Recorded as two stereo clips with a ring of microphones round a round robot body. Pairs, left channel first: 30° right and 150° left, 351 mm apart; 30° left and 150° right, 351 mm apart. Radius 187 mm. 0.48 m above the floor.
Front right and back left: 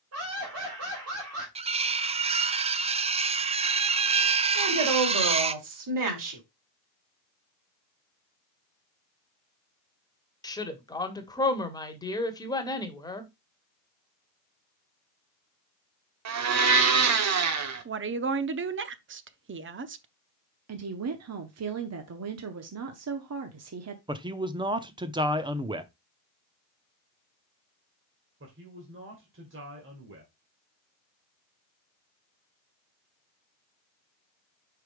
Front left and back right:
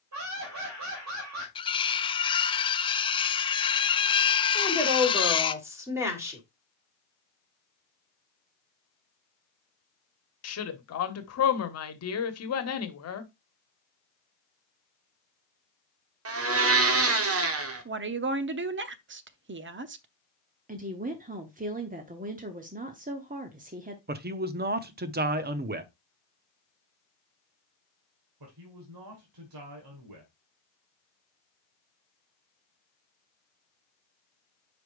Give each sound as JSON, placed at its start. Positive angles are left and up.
{"t": 0.1, "sound": "laughter", "azimuth_deg": -175, "distance_m": 2.5}
{"t": 1.6, "sound": "cutlery clinking", "azimuth_deg": 95, "distance_m": 0.5}
{"t": 4.5, "sound": "a woman speaking", "azimuth_deg": 130, "distance_m": 2.5}
{"t": 10.4, "sound": "a woman speaking", "azimuth_deg": 45, "distance_m": 1.4}
{"t": 16.2, "sound": "a blender", "azimuth_deg": 175, "distance_m": 1.1}
{"t": 17.9, "sound": "a woman speaking", "azimuth_deg": 180, "distance_m": 0.8}
{"t": 20.7, "sound": "a woman speaking", "azimuth_deg": 155, "distance_m": 0.9}
{"t": 24.1, "sound": "a man speaking", "azimuth_deg": -150, "distance_m": 0.8}
{"t": 28.4, "sound": "a man speaking", "azimuth_deg": -155, "distance_m": 1.9}